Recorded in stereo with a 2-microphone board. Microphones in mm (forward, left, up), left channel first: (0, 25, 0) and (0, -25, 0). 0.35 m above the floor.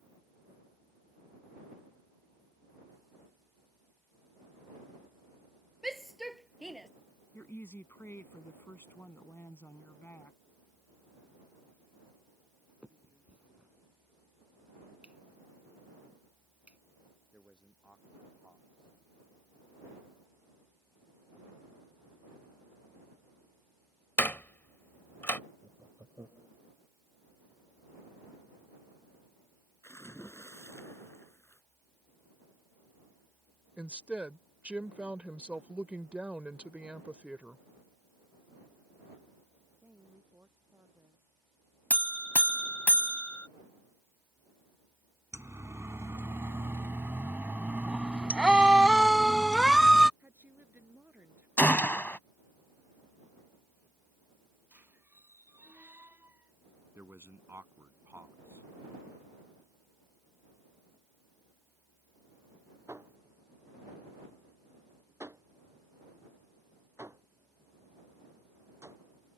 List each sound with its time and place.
5.8 s a shout: 10° right (ahead or behind); by 6.9 s 5° right (ahead or behind)
7.3 s a woman speaking: 50° left (ahead or behind)
12.8 s a finger snap: 25° right (ahead or behind)
17.3 s a man speaking: 15° right (ahead or behind)
24.2 s a door slam: 45° left (ahead or behind)
25.6 s laughter: 65° right (ahead or behind)
29.8 s a splash: 75° left (ahead or behind)
33.8 s a woman speaking: 25° right (ahead or behind)
39.8 s a woman speaking: 50° right (ahead or behind)
41.9 s a buzzer: 35° left (ahead or behind)
45.3 s a siren: 65° right (ahead or behind); by 50.1 s centre (ahead or behind)
50.2 s a woman speaking: 35° right (ahead or behind)
51.6 s a gunshot: 45° left (ahead or behind)
54.7 s a squeak: 45° right (ahead or behind)
57.0 s a man speaking: 55° right (ahead or behind)
62.9 s hammering: 70° right (ahead or behind)